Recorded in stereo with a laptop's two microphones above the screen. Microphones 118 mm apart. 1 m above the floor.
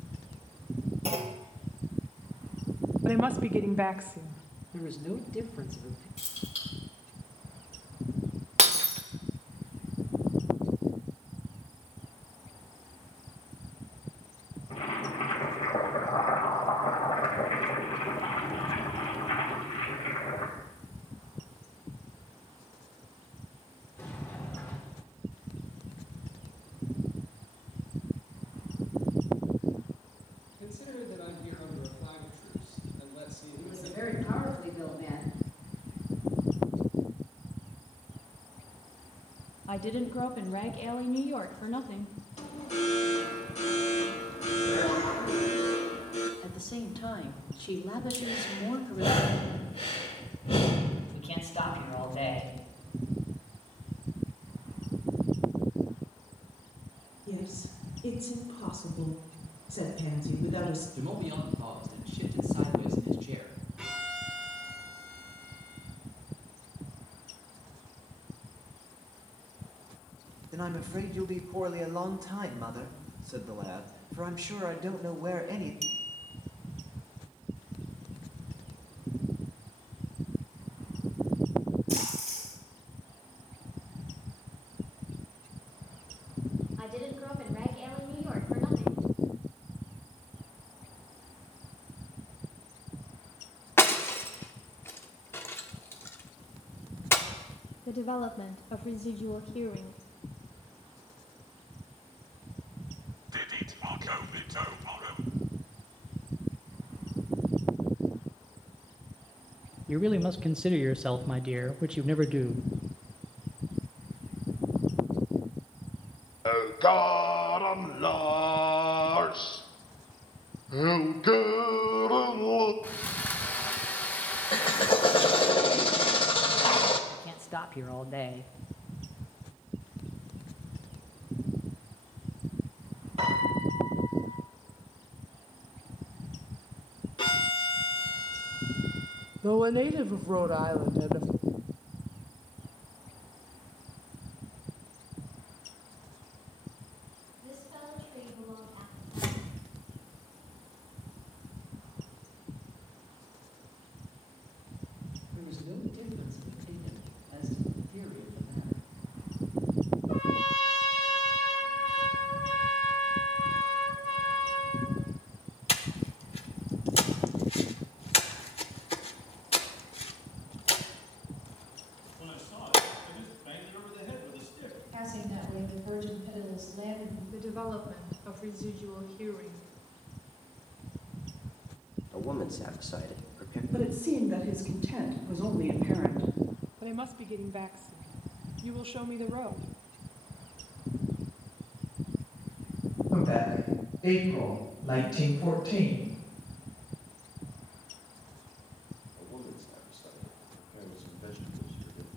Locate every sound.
1.1 s a clunk: 65° right (ahead or behind), 1.3 m
3.0 s a woman speaking: 15° right (ahead or behind), 0.9 m
4.7 s a man speaking: 15° left (ahead or behind), 1.3 m
6.2 s keys jangling: 85° left, 6 m
8.6 s breaking glass: 65° right (ahead or behind), 1.2 m
14.7 s boiling: 60° left (ahead or behind), 3 m
24.0 s a sliding door: 25° left (ahead or behind), 3 m
30.6 s a man speaking: 75° left (ahead or behind), 6.5 m
33.6 s a woman speaking: 30° left (ahead or behind), 8.5 m
39.7 s a woman speaking: 65° left (ahead or behind), 1.6 m
42.4 s an alarm: 65° left (ahead or behind), 2 m
46.4 s a woman speaking: 45° left (ahead or behind), 1.8 m
48.1 s breathing: 60° left (ahead or behind), 3 m
51.1 s a man speaking: 85° left, 7.5 m
57.3 s a woman speaking: 65° left (ahead or behind), 4.5 m
61.0 s a man speaking: 75° right (ahead or behind), 3.5 m
63.8 s a violin: 5° right (ahead or behind), 6.5 m
70.5 s a man speaking: 35° right (ahead or behind), 1.4 m
75.8 s a clink: 70° right (ahead or behind), 0.7 m
81.9 s a splash: 75° right (ahead or behind), 8 m
86.8 s a woman speaking: 10° right (ahead or behind), 3 m
93.8 s breaking glass: 20° left (ahead or behind), 0.8 m
97.9 s a woman speaking: 60° left (ahead or behind), 0.5 m
103.3 s whispering: 35° right (ahead or behind), 0.9 m
109.9 s a man speaking: 5° right (ahead or behind), 0.6 m
116.5 s singing: 40° left (ahead or behind), 0.7 m
122.8 s sawing: 15° left (ahead or behind), 0.7 m
124.5 s a drill: 45° left (ahead or behind), 1.3 m
127.1 s a man speaking: 20° left (ahead or behind), 0.7 m
133.2 s a piano: 65° right (ahead or behind), 4.5 m
137.2 s a violin: 45° left (ahead or behind), 1.9 m
139.4 s a woman speaking: 40° right (ahead or behind), 0.8 m
147.4 s a woman speaking: 55° right (ahead or behind), 7 m
149.1 s tearing paper: 40° left (ahead or behind), 1.5 m
155.3 s a man speaking: 70° right (ahead or behind), 4.5 m
160.1 s a trumpet: 75° left (ahead or behind), 2.5 m
165.7 s breathing: 55° left (ahead or behind), 0.9 m
172.2 s a man speaking: 80° left, 6 m
174.9 s a woman speaking: 85° right, 5.5 m
177.3 s a woman speaking: 10° right (ahead or behind), 3 m
182.1 s a man speaking: 35° left (ahead or behind), 1.6 m
183.7 s a woman speaking: 20° right (ahead or behind), 4.5 m
186.8 s a woman speaking: 50° right (ahead or behind), 0.7 m
193.1 s a woman speaking: 40° left (ahead or behind), 4.5 m
199.1 s a man speaking: 70° left (ahead or behind), 5.5 m